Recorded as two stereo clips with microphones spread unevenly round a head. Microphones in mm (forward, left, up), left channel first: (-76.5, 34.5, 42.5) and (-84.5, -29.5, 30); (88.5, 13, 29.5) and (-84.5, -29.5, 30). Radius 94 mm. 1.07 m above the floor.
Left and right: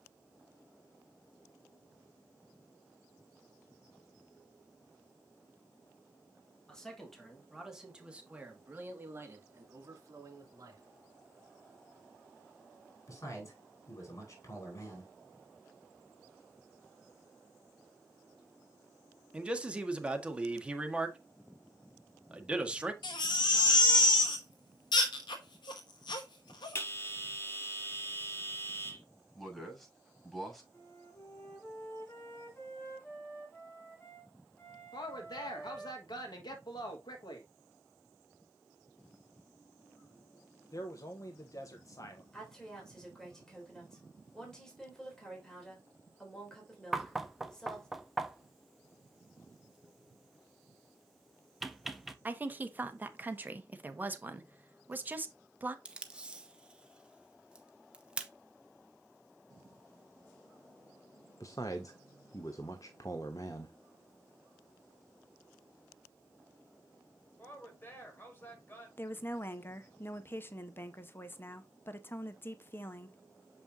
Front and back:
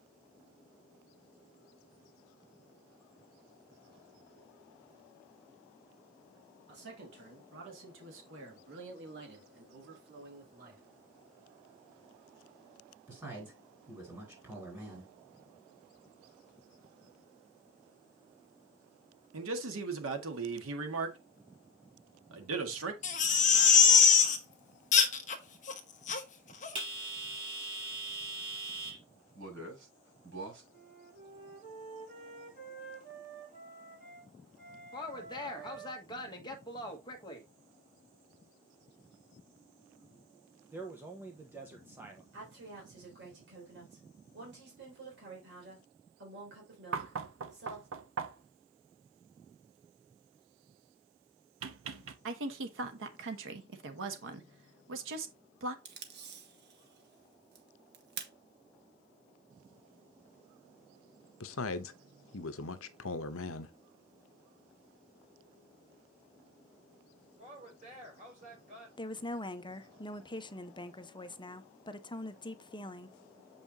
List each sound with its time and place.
6.7 s a man speaking: 165° left, 2.5 m; by 10.8 s 125° right, 3 m
13.1 s a man speaking: 120° left, 4 m
19.3 s a man speaking: 170° right, 1.7 m
23.0 s a baby crying: 65° left, 1.0 m
26.8 s a bell: 130° left, 3.5 m
29.3 s a man speaking: 170° left, 6.5 m
30.7 s a flute: 140° left, 4 m
34.9 s a woman speaking: 80° left, 1.6 m
40.7 s a man speaking: 115° left, 1.0 m
42.3 s a woman speaking: 165° left, 3.5 m
46.9 s knocking: 175° left, 0.9 m
52.2 s a woman speaking: 160° right, 1.4 m
55.9 s tape being pulled: 165° right, 1.2 m
61.4 s a man speaking: 20° left, 0.8 m
67.4 s a woman speaking: 140° left, 4 m
69.0 s a woman speaking: 45° left, 0.6 m